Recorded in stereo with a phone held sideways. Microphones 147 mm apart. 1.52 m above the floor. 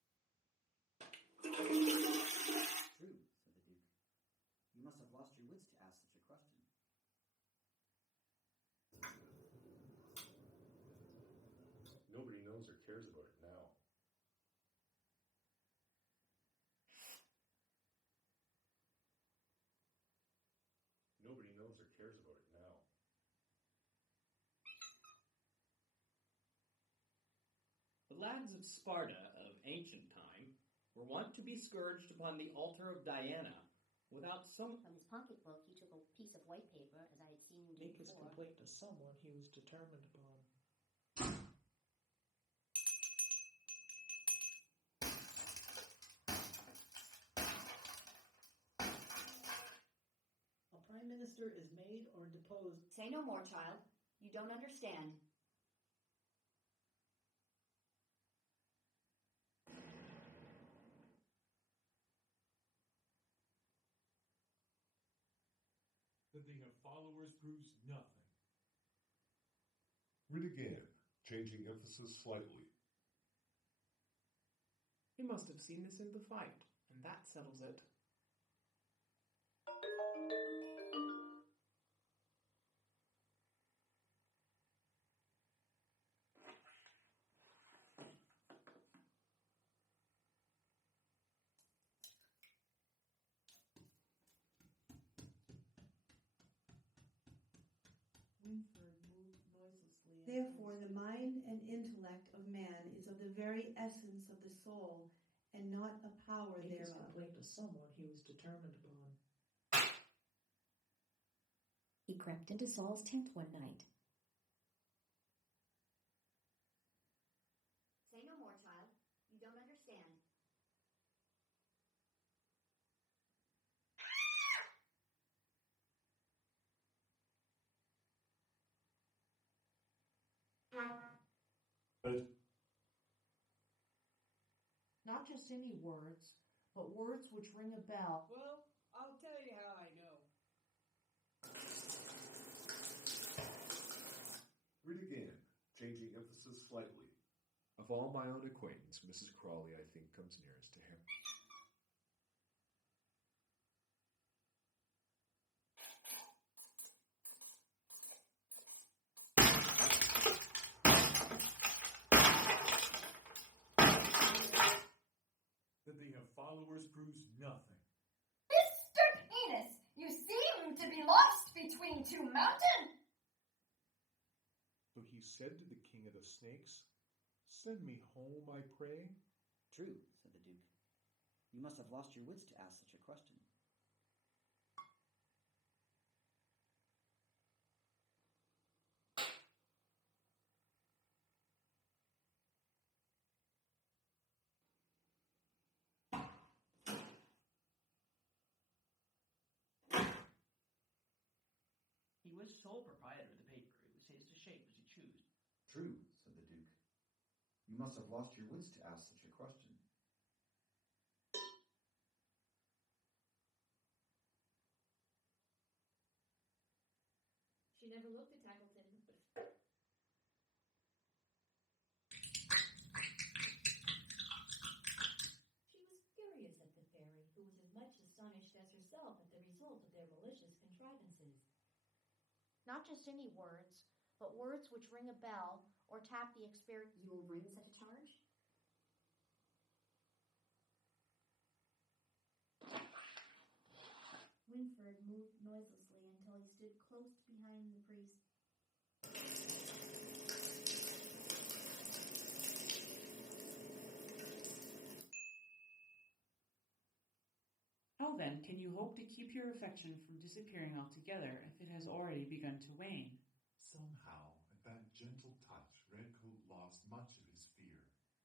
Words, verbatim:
True, said the Duke. You must have lost your wits to ask such a question. Nobody knows or cares about it now. Nobody knows or cares about it now. The lads of Sparta of ancient time were wont to be scourged upon the altar of Diana without some... From his pocketbook, he took a piece of white paper, as I had seen him do Make before. His complaint to someone he was determined upon. A prime minister is made or deposed. Say no more, child. You don't understand. That they have followers proves nothing. Read again, changing emphasis slightly. He must have seen this in the fight, and that settles it. Therefore, the mind and intellect of man is of the very essence of the soul, and not a power Make thereof. His complaint to someone he was determined upon. He crept into Saul's tent one night. Say no more, child. You don't understand. Not just any words, but words which ring a bell. Well, I'll tell you how I know. Read again, changing emphasis slightly. Of all my own acquaintance, Missus Crawley, I think, comes nearest to him. That they have followers proves nothing. Mister Penis, you seem to be lost between two mountains. So he said to the king of the snakes, "Send me home, I pray." True, said the Duke. You must have lost your wits to ask such a question. He was sole proprietor of the paper. It was his to shape as he chose. True, said the Duke. You must have lost your wits to ask such a question. She never looked at Tackleton. She was furious at the fairy, who was as much astonished as herself at the result of their malicious contrivances. Not just any words, but words which ring a bell or tap the experience. You will bring such a charge? Winford moved noiselessly until he stood close behind the priest. How then can you hope to keep your affection from disappearing altogether if it has already begun to wane? Somehow, at that gentle touch, Redcoat lost much of his fear.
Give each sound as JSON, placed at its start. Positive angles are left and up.
{"t": 1.0, "sound": "a toilet flushing", "side_deg": -50, "distance_m": 0.7}
{"t": 2.9, "sound": "a man speaking", "side_deg": -20, "distance_m": 1.2}
{"t": 8.9, "sound": "a pop", "side_deg": -50, "distance_m": 2.5}
{"t": 12.1, "sound": "a man speaking", "side_deg": -35, "distance_m": 1.1}
{"t": 16.9, "sound": "a whoosh", "side_deg": -65, "distance_m": 0.6}
{"t": 21.2, "sound": "a man speaking", "side_deg": -60, "distance_m": 1.2}
{"t": 24.6, "sound": "a squeak", "side_deg": 10, "distance_m": 0.5}
{"t": 28.1, "sound": "a man speaking", "side_deg": -65, "distance_m": 0.7}
{"t": 34.8, "sound": "a woman speaking", "side_deg": 10, "distance_m": 0.8}
{"t": 37.8, "sound": "a woman speaking", "side_deg": -45, "distance_m": 0.7}
{"t": 41.2, "sound": "a door slam", "side_deg": -55, "distance_m": 1.6}
{"t": 42.8, "sound": "a bell", "side_deg": -5, "distance_m": 0.8}
{"t": 45.0, "sound": "breaking glass", "side_deg": 25, "distance_m": 1.0}
{"t": 50.7, "sound": "a man speaking", "side_deg": -45, "distance_m": 1.4}
{"t": 52.9, "sound": "a woman speaking", "side_deg": -50, "distance_m": 1.0}
{"t": 59.7, "sound": "an explosion", "side_deg": -10, "distance_m": 1.0}
{"t": 66.3, "sound": "a man speaking", "side_deg": -40, "distance_m": 1.4}
{"t": 70.3, "sound": "a man speaking", "side_deg": 65, "distance_m": 0.7}
{"t": 75.2, "sound": "a woman speaking", "side_deg": -65, "distance_m": 0.7}
{"t": 79.7, "sound": "a ringtone", "side_deg": 35, "distance_m": 0.8}
{"t": 86.3, "sound": "a squeak", "side_deg": -15, "distance_m": 0.7}
{"t": 91.6, "sound": "a crack", "side_deg": -20, "distance_m": 1.0}
{"t": 93.5, "sound": "tape being pulled", "side_deg": -5, "distance_m": 1.2}
{"t": 98.4, "sound": "a woman speaking", "side_deg": -60, "distance_m": 2.5}
{"t": 100.3, "sound": "a woman speaking", "side_deg": -85, "distance_m": 1.3}
{"t": 106.6, "sound": "a woman speaking", "side_deg": -65, "distance_m": 1.6}
{"t": 109.7, "sound": "a clap", "side_deg": -60, "distance_m": 2.5}
{"t": 112.1, "sound": "a woman speaking", "side_deg": -60, "distance_m": 0.6}
{"t": 118.1, "sound": "a woman speaking", "side_deg": -70, "distance_m": 1.3}
{"t": 124.0, "sound": "a scream", "side_deg": -50, "distance_m": 2.0}
{"t": 130.7, "sound": "a trumpet", "side_deg": 0, "distance_m": 0.6}
{"t": 132.0, "sound": "hammering", "side_deg": -35, "distance_m": 2.0}
{"t": 135.1, "sound": "a woman speaking", "side_deg": 70, "distance_m": 0.8}
{"t": 138.3, "sound": "a woman speaking", "side_deg": -45, "distance_m": 1.0}
{"t": 141.4, "sound": "dripping", "side_deg": -15, "distance_m": 0.9}
{"t": 143.4, "sound": "a gunshot", "side_deg": 65, "distance_m": 0.7}
{"t": 144.8, "sound": "a man speaking", "side_deg": -25, "distance_m": 1.6}
{"t": 147.8, "sound": "a man speaking", "side_deg": -75, "distance_m": 0.6}
{"t": 151.1, "sound": "a squeak", "side_deg": -50, "distance_m": 1.9}
{"t": 155.8, "sound": "writing", "side_deg": -10, "distance_m": 1.1}
{"t": 159.4, "sound": "breaking glass", "side_deg": -10, "distance_m": 0.8}
{"t": 165.9, "sound": "a man speaking", "side_deg": -15, "distance_m": 1.1}
{"t": 168.5, "sound": "a shout", "side_deg": -20, "distance_m": 1.9}
{"t": 174.9, "sound": "a man speaking", "side_deg": -45, "distance_m": 0.5}
{"t": 179.7, "sound": "a man speaking", "side_deg": -45, "distance_m": 0.5}
{"t": 184.8, "sound": "dishes clattering", "side_deg": 20, "distance_m": 0.7}
{"t": 189.2, "sound": "a clap", "side_deg": -35, "distance_m": 0.6}
{"t": 196.1, "sound": "a door slam", "side_deg": -55, "distance_m": 1.2}
{"t": 202.2, "sound": "a man speaking", "side_deg": -5, "distance_m": 1.2}
{"t": 205.7, "sound": "a man speaking", "side_deg": -25, "distance_m": 1.9}
{"t": 211.3, "sound": "a cowbell", "side_deg": -20, "distance_m": 0.7}
{"t": 217.7, "sound": "a woman speaking", "side_deg": -60, "distance_m": 2.0}
{"t": 219.4, "sound": "tapping", "side_deg": -35, "distance_m": 2.5}
{"t": 222.1, "sound": "chewing", "side_deg": -5, "distance_m": 1.5}
{"t": 225.7, "sound": "a woman speaking", "side_deg": -55, "distance_m": 2.0}
{"t": 232.7, "sound": "a woman speaking", "side_deg": -5, "distance_m": 0.7}
{"t": 236.9, "sound": "a woman speaking", "side_deg": -30, "distance_m": 1.6}
{"t": 242.6, "sound": "a squeak", "side_deg": -35, "distance_m": 0.5}
{"t": 244.5, "sound": "a woman speaking", "side_deg": -65, "distance_m": 2.5}
{"t": 249.0, "sound": "dripping", "side_deg": 60, "distance_m": 0.6}
{"t": 255.1, "sound": "a chime", "side_deg": -15, "distance_m": 0.5}
{"t": 258.0, "sound": "a woman speaking", "side_deg": 75, "distance_m": 0.6}
{"t": 263.6, "sound": "a man speaking", "side_deg": -35, "distance_m": 1.7}